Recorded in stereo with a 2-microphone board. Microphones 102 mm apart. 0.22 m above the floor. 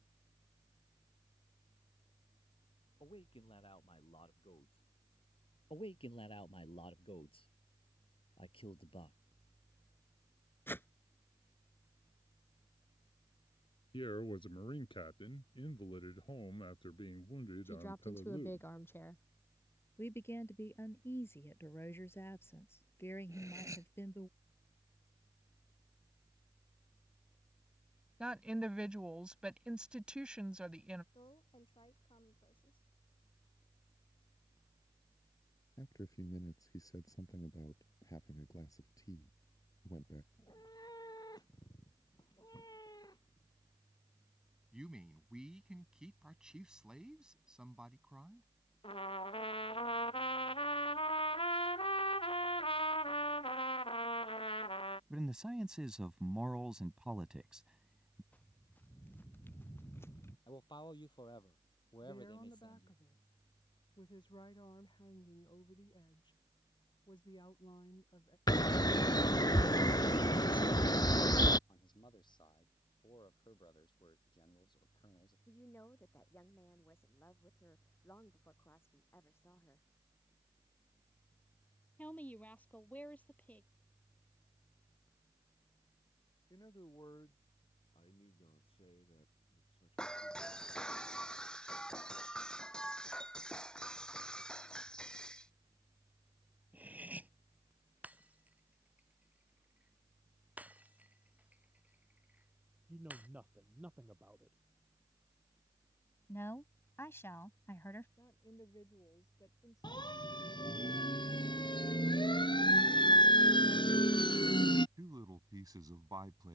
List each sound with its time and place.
3.0 s a man speaking: 75° left (ahead or behind)
5.7 s a man speaking: 75° left (ahead or behind)
10.7 s a whoosh: 25° left (ahead or behind)
13.9 s a man speaking: 60° left (ahead or behind)
17.6 s a woman speaking: 25° left (ahead or behind)
20.0 s a woman speaking: 25° left (ahead or behind)
23.3 s cutlery clinking: 35° right (ahead or behind)
28.2 s a woman speaking: 10° right (ahead or behind)
31.1 s a woman speaking: 65° left (ahead or behind)
35.8 s a man speaking: 40° left (ahead or behind)
40.3 s a cat meowing: 45° left (ahead or behind)
44.7 s a man speaking: 10° right (ahead or behind)
48.8 s a trumpet: 75° left (ahead or behind)
55.1 s a man speaking: 10° right (ahead or behind)
58.3 s footsteps: 15° left (ahead or behind); by 60.4 s 30° left (ahead or behind)
60.5 s a man speaking: 50° left (ahead or behind)
62.0 s a woman speaking: 55° left (ahead or behind)
68.5 s a bird: 45° left (ahead or behind)
71.7 s a man speaking: 55° left (ahead or behind)
75.5 s a woman speaking: 25° left (ahead or behind)
82.0 s a woman speaking: 15° left (ahead or behind)
86.5 s a man speaking: 45° left (ahead or behind)
88.0 s a man speaking: 80° left
90.0 s breaking glass: 10° left (ahead or behind)
96.7 s cutlery clinking: 15° right (ahead or behind)
98.0 s breaking glass: 15° right (ahead or behind)
102.9 s a man speaking: 15° right (ahead or behind)
106.3 s a woman speaking: 25° left (ahead or behind)
108.2 s a woman speaking: 35° left (ahead or behind)
109.8 s a siren: 50° left (ahead or behind); by 114.9 s 55° left (ahead or behind)
115.0 s a man speaking: 40° right (ahead or behind)